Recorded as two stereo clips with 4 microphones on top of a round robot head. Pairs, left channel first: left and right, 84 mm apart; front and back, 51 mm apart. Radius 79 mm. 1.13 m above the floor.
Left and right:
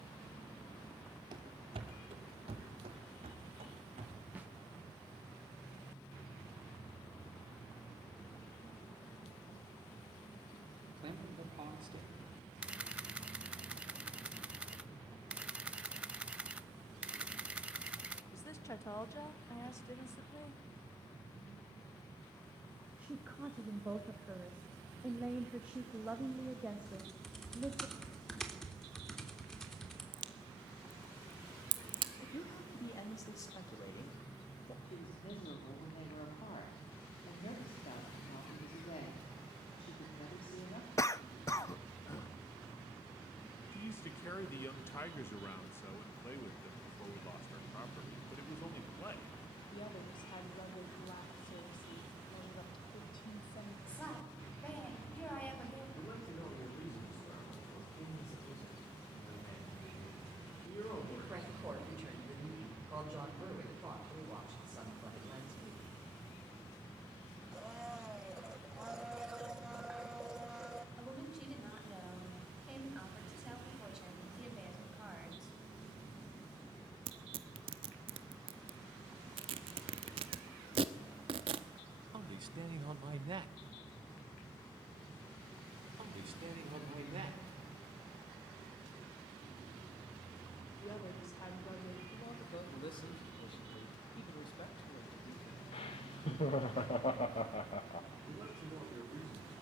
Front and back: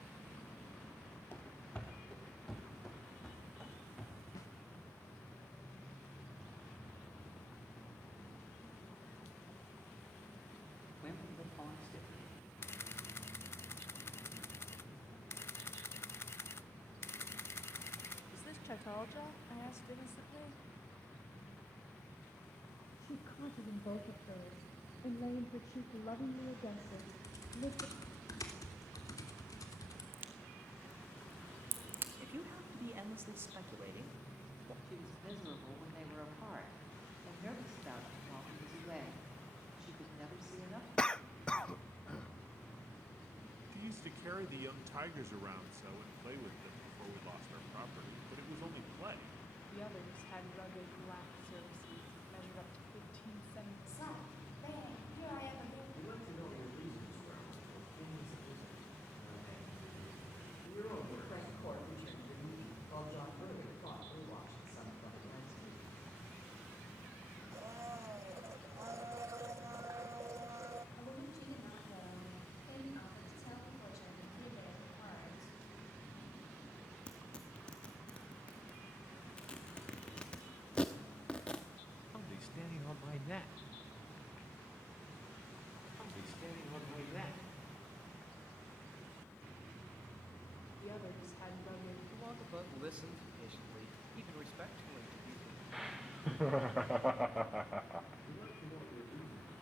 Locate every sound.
1.3 s running footsteps: 70° right, 1.4 m; by 4.2 s 90° right, 5 m
4.3 s a snare drum: 20° right, 2.0 m
11.0 s a man speaking: 70° right, 4 m
12.6 s a camera shutter: 20° right, 0.9 m
18.3 s a woman speaking: 35° left, 1.8 m
23.0 s a woman speaking: 15° right, 1.4 m
26.9 s typing on a keyboard: 5° left, 3.5 m
30.1 s a crack: 125° right, 1.3 m
32.2 s a woman speaking: 140° left, 3 m
34.8 s a woman speaking: 100° left, 3.5 m
41.0 s a cough: 60° left, 0.7 m
43.7 s a man speaking: 150° left, 1.4 m
49.7 s a woman speaking: 65° left, 3 m
53.9 s a woman speaking: 15° left, 7.5 m
55.9 s a man speaking: 35° left, 5.5 m
61.3 s a woman speaking: 20° right, 6 m
67.5 s a blender: 175° right, 1.0 m
71.0 s a woman speaking: 10° right, 6.5 m
77.1 s tearing paper: 75° right, 1.0 m
82.1 s a man speaking: 75° right, 1.3 m
86.0 s a man speaking: 85° right, 4 m
90.8 s a woman speaking: 35° left, 4.5 m
92.1 s a man speaking: 115° left, 2.5 m
95.7 s laughter: 95° left, 1.0 m
98.2 s a man speaking: 35° right, 5 m